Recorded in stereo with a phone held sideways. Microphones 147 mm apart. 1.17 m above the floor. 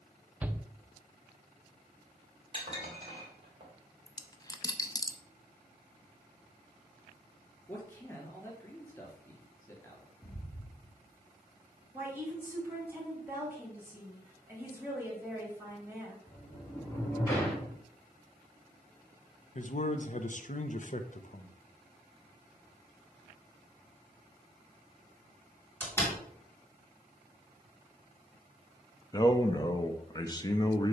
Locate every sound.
0.4 s a shout: 10° right (ahead or behind), 0.6 m
2.5 s dishes clattering: 35° right (ahead or behind), 2.5 m
4.1 s a dropped coin: 25° left (ahead or behind), 0.6 m
7.7 s a man speaking: 20° left (ahead or behind), 2.5 m
10.2 s footsteps: 15° left (ahead or behind), 1.2 m; by 11.8 s 35° left (ahead or behind), 1.9 m
11.9 s a woman speaking: 15° right (ahead or behind), 3 m
16.3 s a sliding door: 20° left (ahead or behind), 2.5 m
19.6 s a man speaking: 50° left (ahead or behind), 0.7 m
25.8 s a door slam: 15° left (ahead or behind), 2.5 m
29.1 s a man speaking: 25° left (ahead or behind), 0.6 m